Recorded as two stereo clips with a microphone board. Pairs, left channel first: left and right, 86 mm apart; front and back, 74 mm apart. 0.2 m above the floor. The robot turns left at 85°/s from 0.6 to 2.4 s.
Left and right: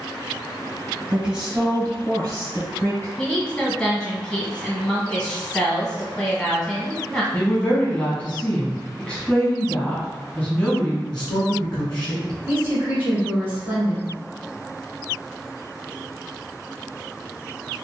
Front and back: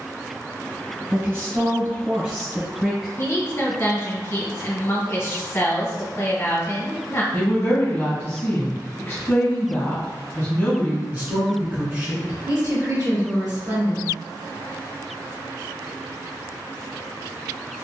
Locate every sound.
1.1 s a woman speaking: 135° right, 1.5 m; by 3.1 s 115° left, 1.5 m
3.2 s a woman speaking: 15° left, 1.2 m
7.3 s a woman speaking: 20° left, 1.5 m
11.1 s a man speaking: 155° left, 1.2 m
12.5 s a woman speaking: 155° right, 1.8 m